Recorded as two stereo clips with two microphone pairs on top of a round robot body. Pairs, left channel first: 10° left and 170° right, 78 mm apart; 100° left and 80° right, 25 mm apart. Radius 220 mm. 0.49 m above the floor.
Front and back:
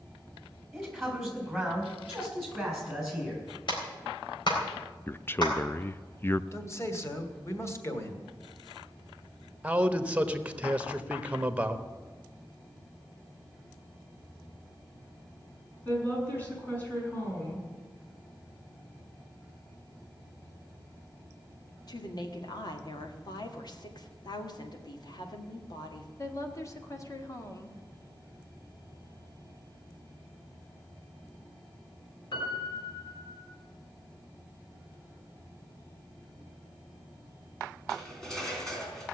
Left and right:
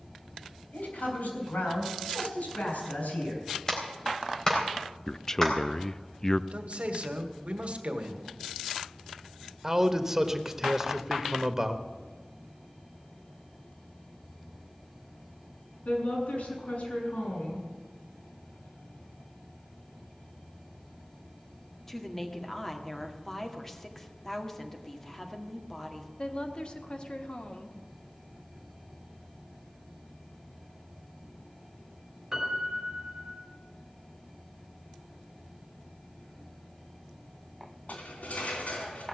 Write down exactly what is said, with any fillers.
It covers the ground just as grass does here. You're Tilbury. You're... Don't say so. We must go in. How did such a catastrophe come about? They love their sequestered home. To the naked eye, there are five or six thousand of these heavenly bodies. They love their sequestered home.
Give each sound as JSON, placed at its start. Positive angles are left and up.
{"t": 0.7, "sound": "a man speaking", "azimuth_deg": 105, "distance_m": 5.5}
{"t": 3.7, "sound": "a clap", "azimuth_deg": 35, "distance_m": 4.0}
{"t": 5.1, "sound": "a man speaking", "azimuth_deg": 60, "distance_m": 0.7}
{"t": 6.5, "sound": "a man speaking", "azimuth_deg": -45, "distance_m": 2.0}
{"t": 9.6, "sound": "a man speaking", "azimuth_deg": -135, "distance_m": 1.5}
{"t": 15.8, "sound": "a woman speaking", "azimuth_deg": 80, "distance_m": 7.0}
{"t": 21.9, "sound": "a woman speaking", "azimuth_deg": 30, "distance_m": 2.0}
{"t": 26.2, "sound": "a woman speaking", "azimuth_deg": 60, "distance_m": 2.0}
{"t": 32.3, "sound": "a piano", "azimuth_deg": -10, "distance_m": 3.5}
{"t": 37.9, "sound": "cutlery clinking", "azimuth_deg": 95, "distance_m": 3.5}